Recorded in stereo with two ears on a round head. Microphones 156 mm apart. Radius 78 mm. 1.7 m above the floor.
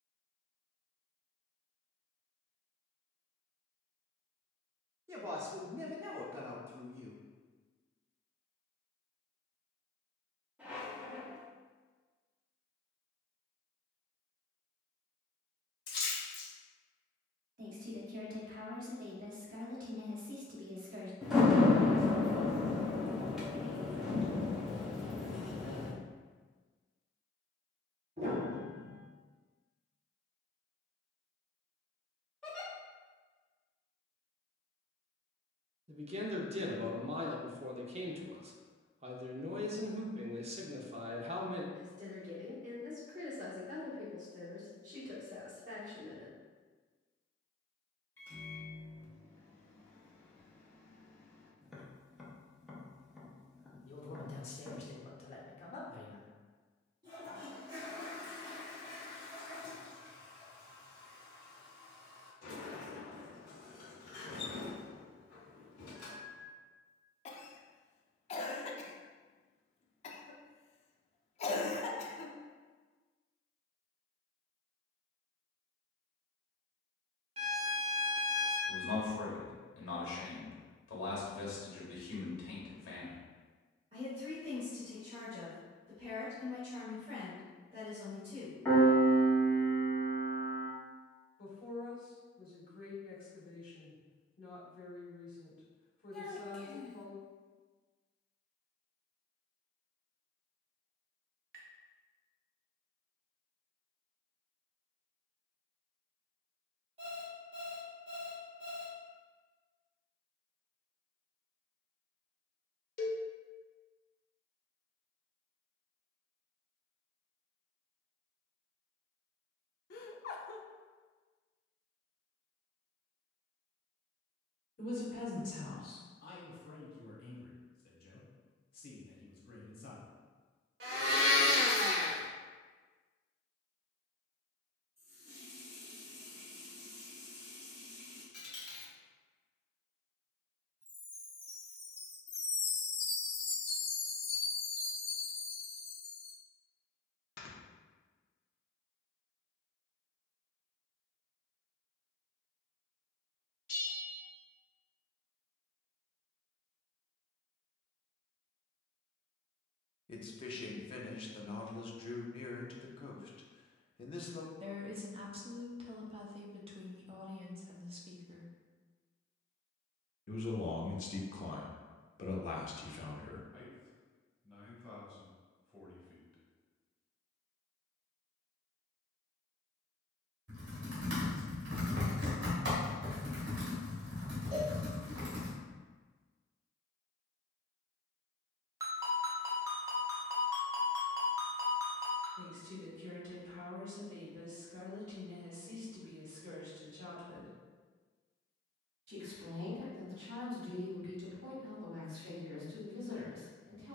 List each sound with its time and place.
5.1 s a woman speaking: 15° right (ahead or behind), 0.6 m
10.6 s a squeak: 5° right (ahead or behind), 0.7 m
15.9 s a splash: 70° left (ahead or behind), 1.7 m
17.6 s a woman speaking: 50° right (ahead or behind), 1.0 m
21.2 s a door slam: centre (ahead or behind), 0.7 m
28.2 s a piano: 35° right (ahead or behind), 1.1 m
32.4 s a giggle: 5° left (ahead or behind), 1.0 m
35.9 s a man speaking: 35° right (ahead or behind), 0.5 m
41.7 s a woman speaking: 45° right (ahead or behind), 1.5 m
48.2 s a microwave: 10° left (ahead or behind), 0.7 m
51.6 s tapping: centre (ahead or behind), 0.7 m
53.9 s a man speaking: 40° left (ahead or behind), 1.0 m
57.0 s a toilet flushing: 25° right (ahead or behind), 1.8 m
62.4 s a sliding door: 50° left (ahead or behind), 2.0 m
67.2 s a cough: 40° left (ahead or behind), 0.5 m
77.4 s a violin: 35° right (ahead or behind), 0.6 m
78.7 s a man speaking: 85° left, 1.5 m
83.9 s a woman speaking: 35° right (ahead or behind), 1.4 m
88.7 s a piano: 10° left (ahead or behind), 1.3 m
91.4 s a woman speaking: 50° left (ahead or behind), 1.4 m
96.1 s a child speaking: 5° left (ahead or behind), 0.7 m
101.5 s tapping: 60° right (ahead or behind), 0.6 m
107.0 s an alarm clock: 35° right (ahead or behind), 2.0 m
113.0 s a cowbell: 50° left (ahead or behind), 0.7 m
119.9 s laughter: 60° left (ahead or behind), 0.6 m
124.8 s a woman speaking: 45° left (ahead or behind), 1.5 m
126.2 s a man speaking: 55° left (ahead or behind), 1.2 m
130.8 s a blender: 70° right (ahead or behind), 1.2 m
135.0 s a running tap: 15° right (ahead or behind), 1.4 m
138.3 s a dropped coin: centre (ahead or behind), 1.3 m
140.8 s a chime: 10° right (ahead or behind), 0.7 m
142.3 s a chime: 65° left (ahead or behind), 1.2 m
147.4 s snoring: 55° left (ahead or behind), 0.8 m
153.7 s a bell: 45° left (ahead or behind), 1.6 m
160.1 s a man speaking: 30° left (ahead or behind), 0.6 m
164.6 s a woman speaking: 35° right (ahead or behind), 0.5 m
170.3 s a man speaking: 45° left (ahead or behind), 0.6 m
173.5 s a man speaking: 5° left (ahead or behind), 1.0 m
180.5 s typing on a keyboard: 70° right (ahead or behind), 1.2 m
184.5 s a cowbell: 30° right (ahead or behind), 1.1 m
188.8 s a ringtone: 20° right (ahead or behind), 0.7 m
192.4 s a woman speaking: 50° right (ahead or behind), 1.7 m
199.1 s a woman speaking: 60° right (ahead or behind), 1.6 m